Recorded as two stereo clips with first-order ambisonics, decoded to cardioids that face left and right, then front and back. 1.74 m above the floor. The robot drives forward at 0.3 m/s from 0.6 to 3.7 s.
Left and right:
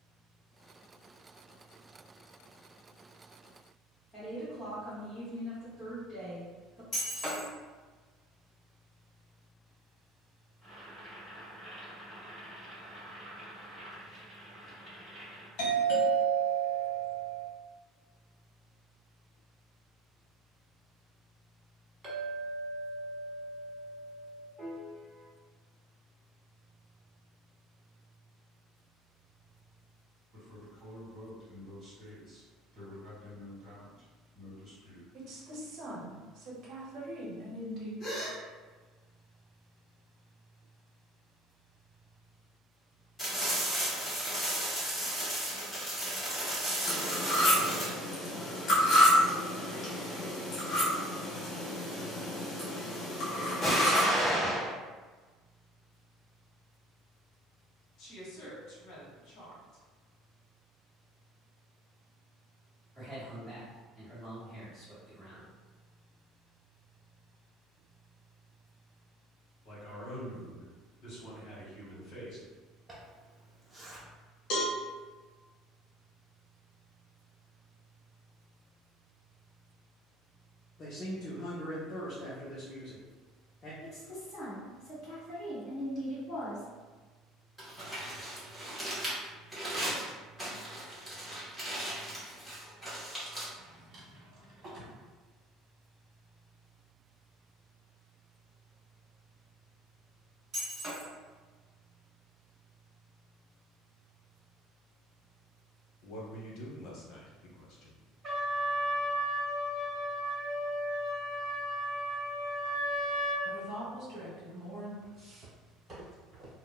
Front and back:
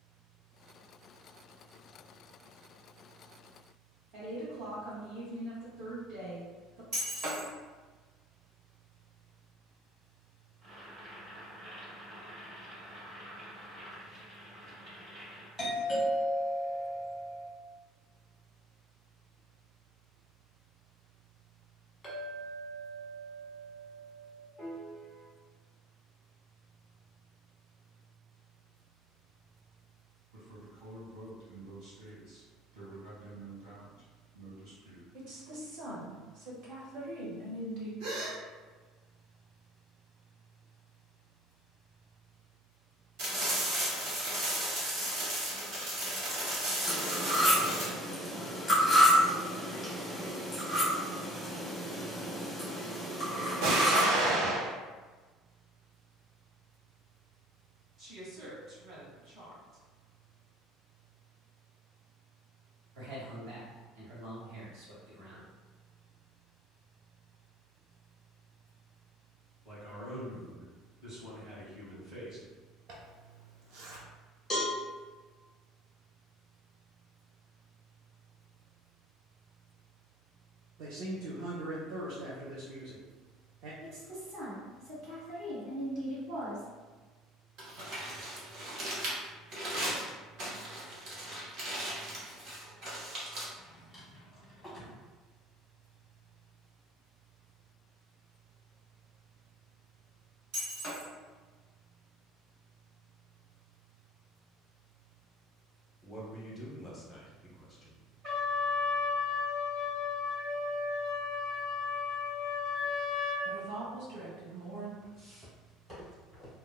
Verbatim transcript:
At eight o'clock on the evening of the third day, the for the colored vote in both states, there would have been no doubt, no dispute. It's the sun, said Catherine, and indeed... she asserts, rather charmed. Her head hung back, and her long hair swept the ground. Like our own moon, this one had a human face. They seem to hunger and thirst after this music. And it's the sun, said Catherine, and indeed it was. What were you doing last night? He questioned. But her thought was directed more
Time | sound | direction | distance
4.1 | a woman speaking | 160° left | 1.1 m
6.9 | breaking glass | 130° left | 1.6 m
10.6 | boiling | straight behind | 1.7 m
15.6 | a doorbell | 90° left | 0.9 m
22.0 | a clink | 70° right | 1.0 m
24.6 | a piano | 155° right | 1.2 m
30.3 | a man speaking | 160° right | 1.6 m
35.1 | a woman speaking | 140° right | 1.0 m
38.0 | a gasp | 155° left | 0.7 m
43.2 | frying | 165° left | 1.3 m
46.9 | cutlery clinking | 90° left | 1.0 m
53.6 | an explosion | 170° left | 0.6 m
58.0 | a woman speaking | 125° left | 1.1 m
63.0 | a man speaking | straight behind | 1.4 m
69.7 | a man speaking | 135° left | 1.2 m
72.9 | a zipper | 170° right | 0.6 m
74.5 | a cowbell | 80° left | 1.0 m
80.8 | a man speaking | 150° left | 0.5 m
83.8 | a woman speaking | 140° left | 1.4 m
87.6 | crumpling | straight behind | 0.9 m
93.6 | a drawer | 80° right | 1.0 m
100.5 | breaking glass | 155° right | 2.0 m
106.0 | a man speaking | 85° left | 0.8 m
108.2 | a trumpet | 155° right | 1.7 m
113.5 | a woman speaking | 155° right | 1.6 m
115.0 | footsteps | 145° right | 1.8 m